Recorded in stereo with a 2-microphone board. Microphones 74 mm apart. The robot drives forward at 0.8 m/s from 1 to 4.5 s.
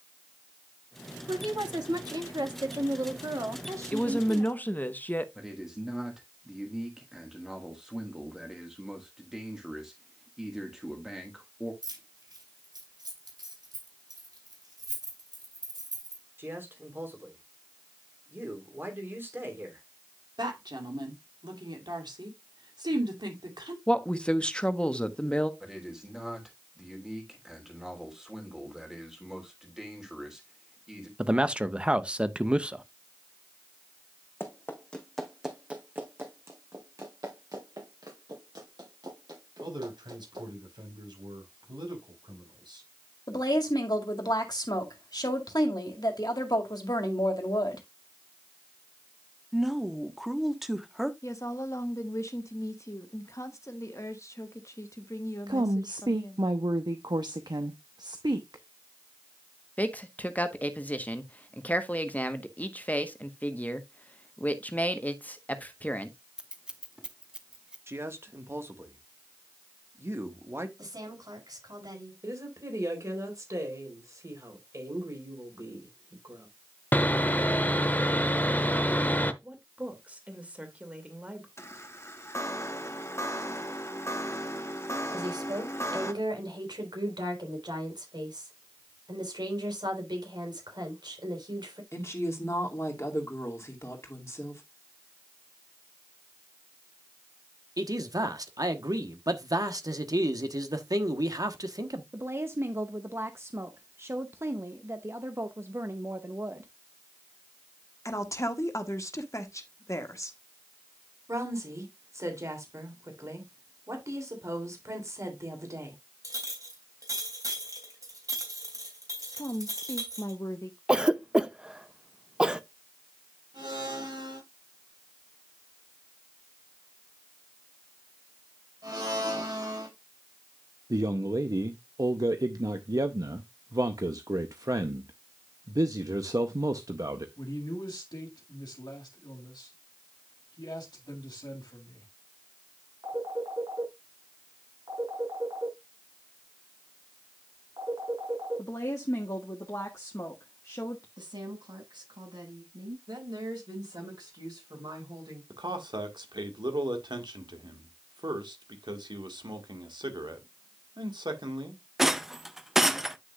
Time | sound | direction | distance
1.3 | a woman speaking | 55° right (ahead or behind) | 1.8 m
3.9 | a woman speaking | 20° left (ahead or behind) | 1.1 m
5.3 | a man speaking | 5° right (ahead or behind) | 1.5 m
11.8 | keys jangling | 65° right (ahead or behind) | 4 m
16.4 | a man speaking | 30° right (ahead or behind) | 3 m
20.4 | a woman speaking | 75° right (ahead or behind) | 2.5 m
23.9 | a woman speaking | 10° left (ahead or behind) | 1.0 m
25.6 | a man speaking | 10° right (ahead or behind) | 3 m
31.2 | a man speaking | 15° right (ahead or behind) | 0.7 m
34.4 | running footsteps | 30° left (ahead or behind) | 2 m
39.6 | a man speaking | 80° right | 5.5 m
43.3 | a woman speaking | 65° left (ahead or behind) | 2.0 m
49.5 | a woman speaking | 5° right (ahead or behind) | 1.2 m
51.2 | a woman speaking | 40° left (ahead or behind) | 1.2 m
55.5 | a woman speaking | 65° right (ahead or behind) | 0.8 m
59.8 | a man speaking | 20° left (ahead or behind) | 1.0 m
66.4 | scissors | 10° right (ahead or behind) | 1.2 m
67.9 | a man speaking | 35° right (ahead or behind) | 1.3 m
70.8 | a woman speaking | 60° right (ahead or behind) | 7.5 m
72.2 | a woman speaking | 45° right (ahead or behind) | 4 m
76.9 | sawing | 25° left (ahead or behind) | 0.7 m
79.4 | a woman speaking | 15° right (ahead or behind) | 2.5 m
81.6 | a chime | 35° left (ahead or behind) | 1.1 m
85.1 | a woman speaking | 75° right (ahead or behind) | 4 m
91.9 | a woman speaking | 40° left (ahead or behind) | 2.5 m
97.8 | a man speaking | 55° right (ahead or behind) | 1.2 m
102.1 | a woman speaking | 35° right (ahead or behind) | 0.7 m
108.0 | a woman speaking | 40° left (ahead or behind) | 1.3 m
111.3 | a woman speaking | 40° right (ahead or behind) | 3 m
116.2 | a clink | 55° right (ahead or behind) | 3 m
119.3 | a woman speaking | 45° left (ahead or behind) | 0.8 m
120.9 | a cough | 10° right (ahead or behind) | 0.6 m
123.5 | a blender | 85° right | 6.5 m
128.8 | a blender | 60° right (ahead or behind) | 5 m
130.9 | a man speaking | 50° right (ahead or behind) | 0.7 m
137.4 | a man speaking | 65° left (ahead or behind) | 1.9 m
143.0 | a phone ringing | 65° right (ahead or behind) | 5 m
148.6 | a woman speaking | 45° left (ahead or behind) | 1.4 m
151.2 | a woman speaking | 85° right | 7 m
153.1 | a woman speaking | 65° right (ahead or behind) | 7.5 m
155.5 | a man speaking | 80° right | 1.7 m
162.0 | a rattle | 5° right (ahead or behind) | 0.5 m